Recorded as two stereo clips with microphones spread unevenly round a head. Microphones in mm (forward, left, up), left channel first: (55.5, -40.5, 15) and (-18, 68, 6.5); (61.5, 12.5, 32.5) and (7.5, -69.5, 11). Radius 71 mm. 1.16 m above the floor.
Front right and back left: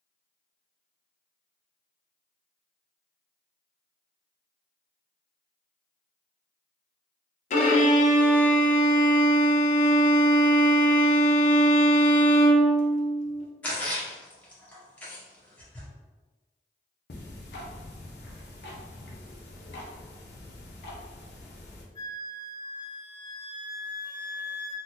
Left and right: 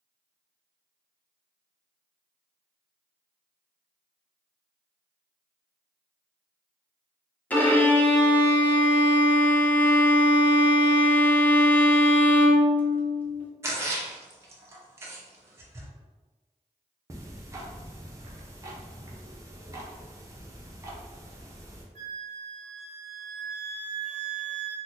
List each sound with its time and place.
7.5 s a violin: 20° right, 0.8 m
13.6 s a splash: 135° right, 0.8 m
17.1 s ticking: 65° right, 0.8 m
21.9 s a flute: 120° right, 0.7 m